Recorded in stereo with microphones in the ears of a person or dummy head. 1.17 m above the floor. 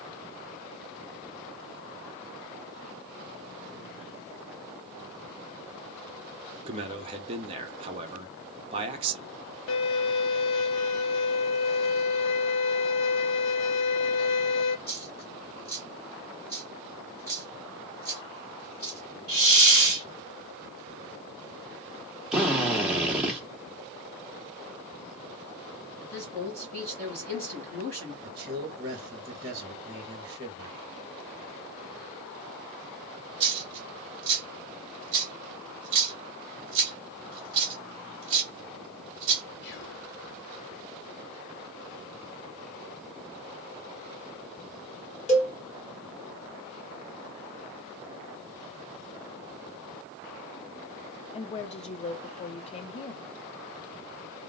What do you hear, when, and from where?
6.7 s a man speaking: 30° right (ahead or behind), 0.5 m
9.7 s a violin: 80° left, 0.6 m
14.9 s a dropped coin: 15° left (ahead or behind), 1.0 m
19.3 s a hiss: 15° right (ahead or behind), 0.9 m
22.3 s a drill: 5° right (ahead or behind), 0.8 m
26.0 s a woman speaking: 15° left (ahead or behind), 1.2 m
28.2 s a man speaking: 25° right (ahead or behind), 0.9 m
33.4 s a dropped coin: 25° right (ahead or behind), 0.6 m
39.6 s whispering: 60° left (ahead or behind), 0.9 m
45.3 s a cowbell: 35° left (ahead or behind), 0.9 m
51.3 s a woman speaking: 30° left (ahead or behind), 0.5 m